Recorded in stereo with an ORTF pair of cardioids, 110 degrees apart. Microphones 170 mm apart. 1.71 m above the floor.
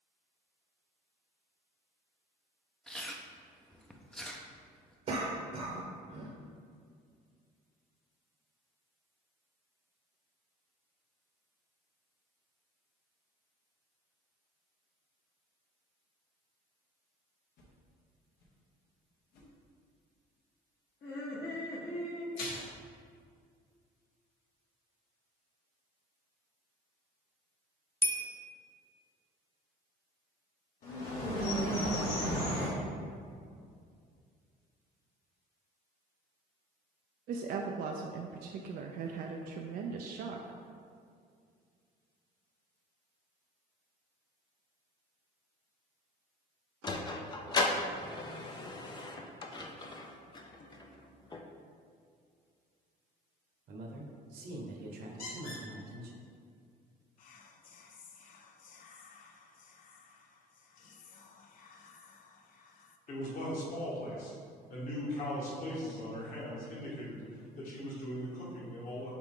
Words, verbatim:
This apple blossom in particular had had a tremendous shock. My mother, seeing that he attracted too much of my attention, it was one small place, and new callous places on her hands indicated that she was doing the cooking of all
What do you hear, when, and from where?
2.9 s chewing: 5° left, 0.6 m
5.1 s a cough: 40° right, 1.0 m
17.6 s a whoosh: 65° left, 1.3 m
21.0 s laughter: 60° left, 1.8 m
22.4 s a splash: 60° left, 1.8 m
28.0 s a bell: 15° left, 0.6 m
30.8 s a bird: 65° left, 2 m
37.3 s a woman speaking: 55° right, 0.5 m
46.8 s a sliding door: 25° left, 0.6 m
53.7 s a man speaking: 65° right, 1.2 m
55.2 s a squeak: 65° left, 2.0 m
57.2 s whispering: 50° left, 0.7 m
63.1 s a man speaking: 50° left, 1.8 m